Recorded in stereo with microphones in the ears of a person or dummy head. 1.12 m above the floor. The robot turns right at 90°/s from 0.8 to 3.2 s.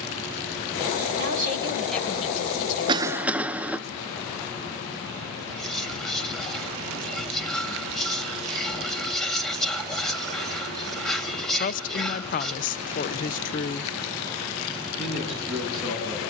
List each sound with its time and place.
1.2 s a woman speaking: 65° right, 4.5 m; by 3.9 s 120° left, 4.5 m
2.9 s a cough: 25° right (ahead or behind), 0.6 m; by 3.8 s 5° right (ahead or behind), 0.6 m
5.5 s whispering: 5° left (ahead or behind), 2.5 m
11.6 s a woman speaking: 40° left (ahead or behind), 0.7 m
14.8 s a man speaking: centre (ahead or behind), 9.5 m